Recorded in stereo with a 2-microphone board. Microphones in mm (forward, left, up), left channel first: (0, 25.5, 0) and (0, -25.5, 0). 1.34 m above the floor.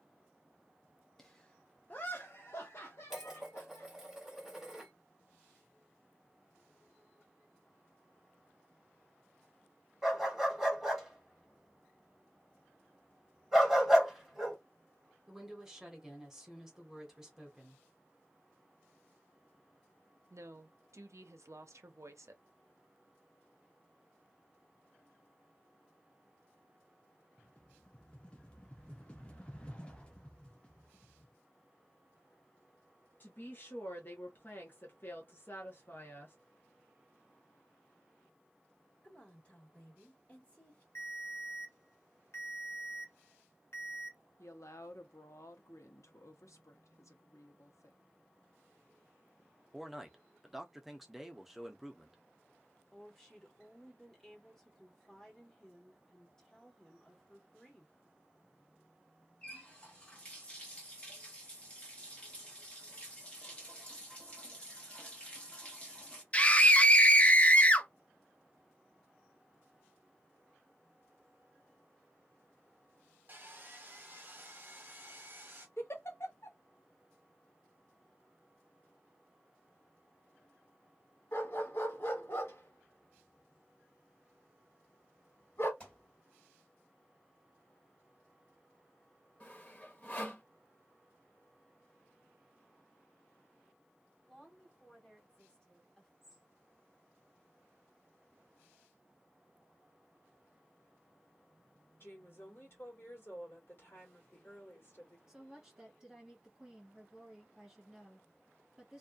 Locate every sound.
1.2 s laughter: 5° left (ahead or behind), 0.6 m; by 3.9 s 60° left (ahead or behind), 1.2 m
3.1 s dishes clattering: 10° right (ahead or behind), 1.6 m
10.0 s a dog barking: 5° right (ahead or behind), 1.8 m
15.3 s a woman speaking: 10° right (ahead or behind), 1.5 m
20.3 s a woman speaking: 75° right (ahead or behind), 0.6 m
27.4 s a rattle: 20° left (ahead or behind), 0.7 m
33.2 s a woman speaking: 40° left (ahead or behind), 0.8 m
39.0 s a woman speaking: 30° left (ahead or behind), 1.4 m
41.0 s a ringtone: 65° left (ahead or behind), 1.2 m
44.4 s a woman speaking: 80° left, 0.7 m
49.7 s a man speaking: 5° right (ahead or behind), 0.7 m
52.9 s a woman speaking: 10° left (ahead or behind), 1.3 m
59.4 s a running tap: 25° left (ahead or behind), 1.2 m
66.3 s a scream: 30° left (ahead or behind), 0.5 m
73.3 s sawing: 40° right (ahead or behind), 0.9 m
75.8 s a giggle: 60° left (ahead or behind), 0.7 m
81.3 s a dog barking: 55° left (ahead or behind), 1.7 m
85.8 s a thud: 20° left (ahead or behind), 1.7 m
89.4 s sawing: 30° left (ahead or behind), 1.1 m
94.3 s a woman speaking: 15° left (ahead or behind), 1.5 m
96.2 s a bird: 5° right (ahead or behind), 1.0 m
102.0 s a woman speaking: 50° left (ahead or behind), 1.6 m
105.3 s a woman speaking: 15° right (ahead or behind), 1.1 m